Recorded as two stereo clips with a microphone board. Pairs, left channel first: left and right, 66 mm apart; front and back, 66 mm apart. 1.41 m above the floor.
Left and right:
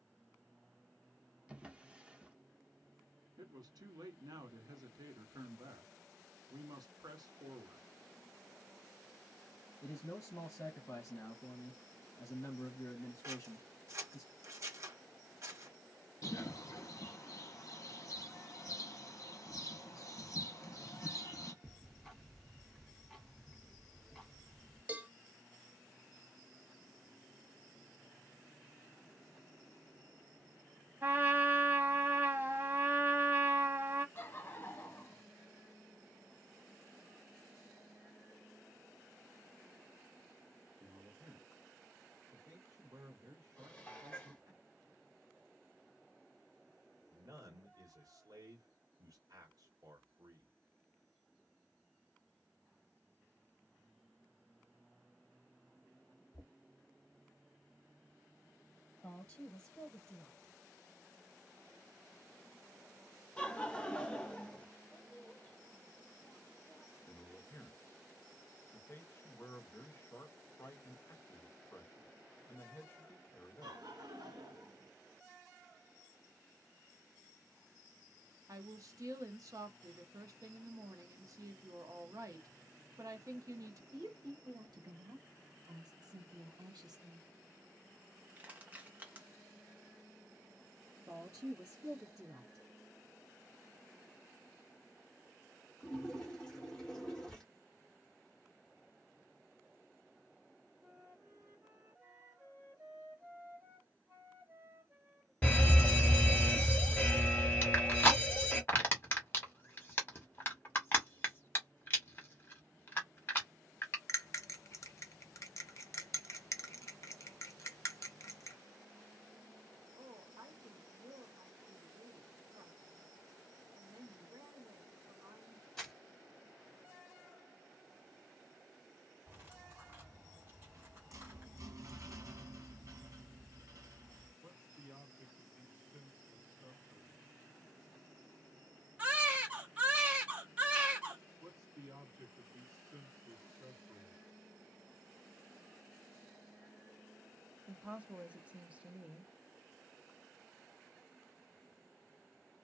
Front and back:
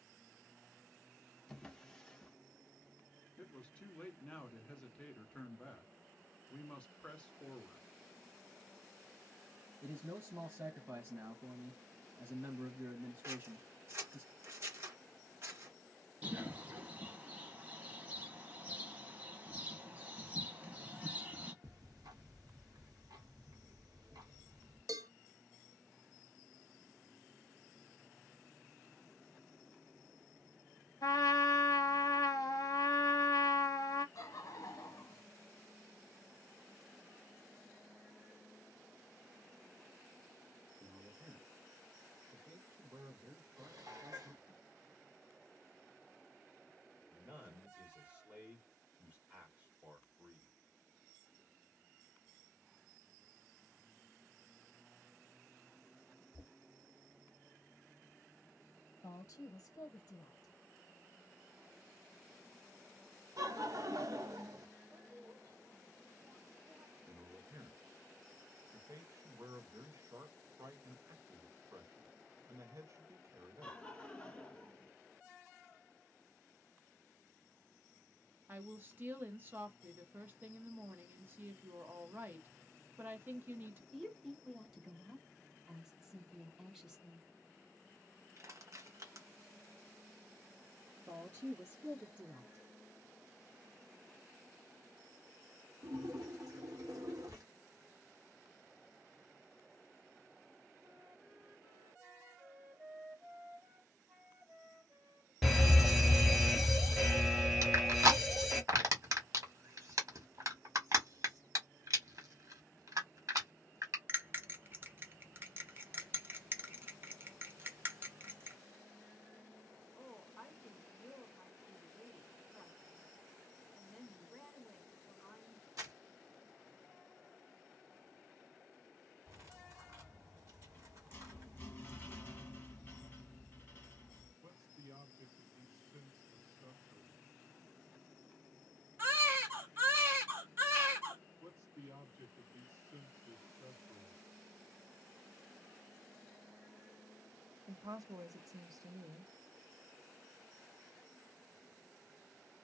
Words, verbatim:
It was too late now to hesitate or turn back. We must press forward. It is no small sacrifice now for me, as a member of your administration. None is a slave whose acts are free. All too was filled with delight. General appearance. The face should wear a very sharp, bright, and active expression, and the head should be carried up. I will steal in softly the first thing in the morning and see if you are all right, but I think you need to... Do you think we ought to go up? Asked Cynthia anxiously. Ball, too, was filled with delight. I think you'll have to do the waiting, cried the hen, and then he ran away behind the curtain. What's the object of these senseless sufferings? What's the object of these senseless sufferings? Impossible as it seems to me.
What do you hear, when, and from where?
1.5 s a drawer: 55° right, 0.6 m
3.4 s a man speaking: 75° right, 1.3 m
9.8 s a man speaking: 125° left, 0.8 m
13.2 s scissors: 130° right, 1.0 m
16.2 s a bird: 120° left, 0.8 m
21.6 s ticking: 175° left, 0.9 m
24.9 s a cowbell: 155° right, 0.6 m
31.0 s a trumpet: 30° right, 0.6 m
34.1 s laughter: 30° left, 0.8 m
40.8 s a man speaking: 130° right, 1.0 m
43.6 s dishes clattering: 165° left, 1.3 m
47.1 s a man speaking: 115° right, 1.4 m
56.3 s knocking: 70° left, 0.6 m
59.0 s a woman speaking: 30° left, 0.7 m
63.4 s laughter: 160° left, 0.7 m
64.9 s a woman speaking: 150° left, 1.3 m
67.1 s a man speaking: 145° left, 0.8 m
73.6 s laughter: 75° right, 1.4 m
78.5 s a woman speaking: 120° right, 0.9 m
83.9 s a woman speaking: 100° right, 1.5 m
88.4 s crushing: 150° right, 1.0 m
91.1 s a woman speaking: 130° right, 1.1 m
95.8 s a splash: 170° left, 1.1 m
100.8 s a flute: 135° right, 1.6 m
105.4 s a fire alarm: 95° left, 0.9 m
107.6 s crushing: 145° left, 1.2 m
114.1 s a bell: 130° left, 0.5 m
120.0 s a woman speaking: 90° right, 1.2 m
125.8 s crumpling: 170° left, 1.4 m
129.3 s cutlery clinking: 140° right, 1.7 m
130.6 s a rattle: 60° right, 0.9 m
134.4 s a man speaking: 155° right, 1.7 m
139.0 s a baby crying: 145° right, 1.1 m
141.4 s a man speaking: 130° right, 1.7 m
147.7 s a woman speaking: 160° right, 0.5 m